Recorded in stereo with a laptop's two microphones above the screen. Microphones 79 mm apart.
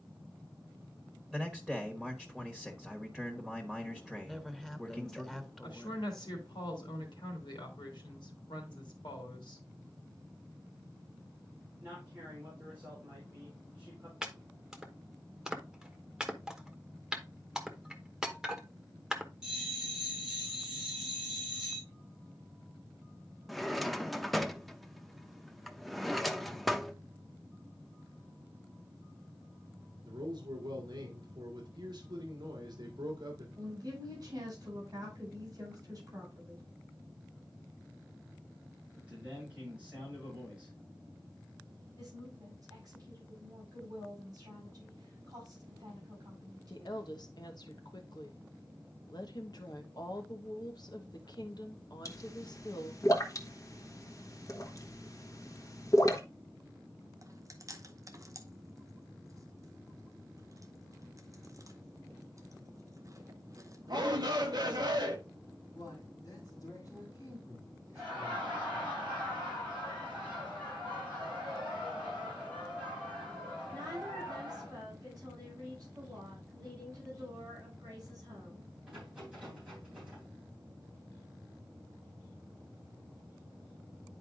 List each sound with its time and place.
1.3 s a man speaking: 5° left (ahead or behind), 1.4 m
4.2 s a woman speaking: 5° left (ahead or behind), 1.3 m
5.6 s a woman speaking: 75° left (ahead or behind), 2.5 m
11.8 s a man speaking: 25° right (ahead or behind), 3.5 m
14.2 s chopping: 5° right (ahead or behind), 1.1 m
19.4 s a bell: 10° right (ahead or behind), 5 m
23.5 s a drawer: centre (ahead or behind), 0.6 m
30.1 s a man speaking: 65° right (ahead or behind), 1.7 m
33.6 s a woman speaking: 50° right (ahead or behind), 5.5 m
39.0 s a man speaking: 20° right (ahead or behind), 6.5 m
42.0 s a woman speaking: 45° right (ahead or behind), 5.5 m
46.7 s a woman speaking: 60° left (ahead or behind), 1.1 m
52.0 s a pop: 45° left (ahead or behind), 1.2 m
57.2 s chewing: 45° right (ahead or behind), 0.7 m
63.9 s a shout: 60° right (ahead or behind), 1.4 m
65.7 s a man speaking: 50° left (ahead or behind), 3 m
68.0 s laughter: 20° right (ahead or behind), 6.5 m
73.7 s a woman speaking: 50° right (ahead or behind), 5.5 m
78.9 s a rattle: 15° right (ahead or behind), 3.5 m